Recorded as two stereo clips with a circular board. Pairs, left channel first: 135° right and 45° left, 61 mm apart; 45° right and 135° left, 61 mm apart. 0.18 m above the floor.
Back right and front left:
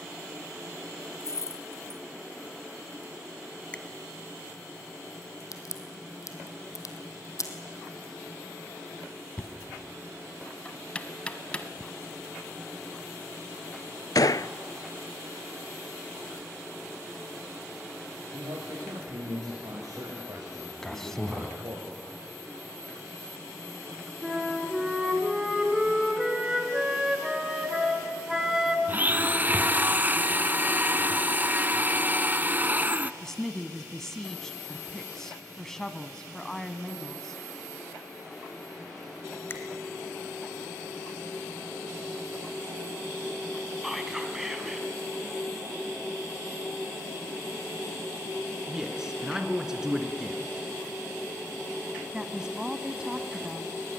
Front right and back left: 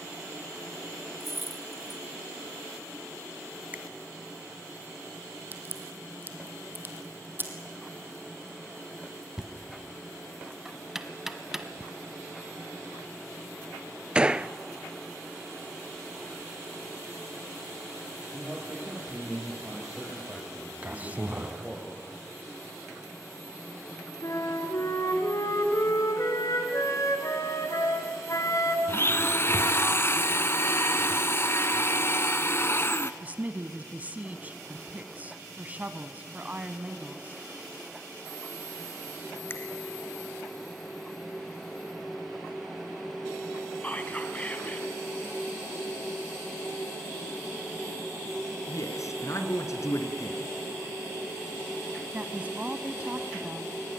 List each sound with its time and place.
1.2 s keys jangling: 130° right, 1.2 m
3.7 s a finger snap: 175° left, 1.1 m
5.5 s a crack: 170° right, 2 m
9.4 s knocking: 155° right, 1.1 m
14.2 s a gunshot: 150° right, 0.5 m
18.3 s a man speaking: 50° left, 3.5 m
20.8 s a man speaking: 150° left, 1.3 m
24.2 s a flute: 35° right, 2 m
28.9 s a blender: 10° right, 0.7 m
33.2 s a woman speaking: 150° left, 1.1 m
39.5 s a finger snap: 90° right, 2 m
43.8 s whispering: 30° right, 1.3 m
48.7 s a man speaking: 35° right, 2.5 m
52.1 s a woman speaking: 110° left, 1.3 m